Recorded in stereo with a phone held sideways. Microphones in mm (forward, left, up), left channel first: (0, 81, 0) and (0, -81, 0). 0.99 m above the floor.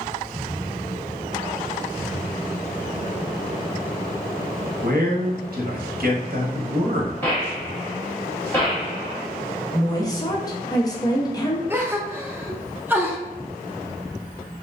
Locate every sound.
4.8 s a man speaking: 65° right (ahead or behind), 0.9 m
7.2 s a gunshot: 10° left (ahead or behind), 1.3 m
9.7 s a woman speaking: 25° left (ahead or behind), 0.8 m
11.7 s a gasp: 10° right (ahead or behind), 0.5 m